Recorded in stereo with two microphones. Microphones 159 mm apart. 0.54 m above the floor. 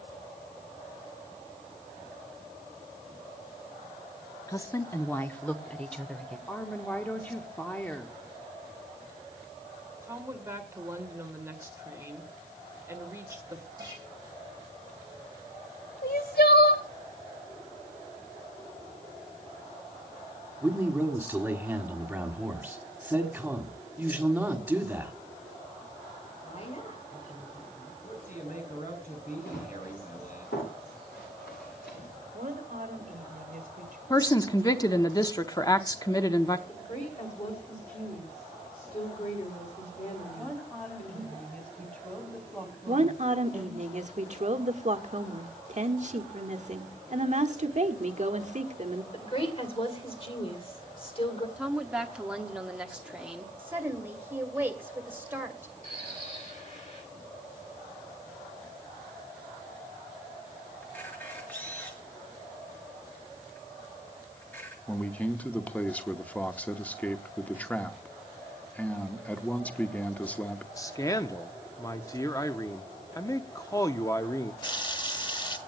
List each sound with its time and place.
4.5 s a woman speaking: 20° left (ahead or behind), 0.7 m; by 6.4 s 5° left (ahead or behind), 1.6 m
6.5 s a woman speaking: 10° left (ahead or behind), 1.0 m
10.0 s a woman speaking: 15° right (ahead or behind), 2 m
13.8 s a guitar: 25° right (ahead or behind), 5 m
16.0 s crying: 75° left (ahead or behind), 1.2 m
20.6 s a man speaking: 10° right (ahead or behind), 1.6 m
26.4 s a woman speaking: 50° left (ahead or behind), 3 m
28.0 s a man speaking: 50° left (ahead or behind), 7 m
29.4 s running footsteps: 85° left, 9 m; by 32.1 s 80° left, 10 m
32.3 s a woman speaking: 65° right (ahead or behind), 1.9 m
34.1 s a woman speaking: 25° left (ahead or behind), 0.8 m
36.7 s a woman speaking: 45° left (ahead or behind), 2.5 m
40.3 s a woman speaking: 10° left (ahead or behind), 3.5 m
42.9 s a woman speaking: 50° right (ahead or behind), 1.2 m
49.1 s a woman speaking: 40° left (ahead or behind), 2.5 m
51.6 s a woman speaking: 5° right (ahead or behind), 1.2 m
53.6 s a woman speaking: 15° right (ahead or behind), 2 m
55.8 s a bird: 50° left (ahead or behind), 4 m
60.8 s a camera shutter: 10° left (ahead or behind), 8 m
64.9 s a man speaking: 10° left (ahead or behind), 0.9 m
70.8 s a man speaking: 20° left (ahead or behind), 0.6 m
74.6 s a running tap: 30° left (ahead or behind), 1.1 m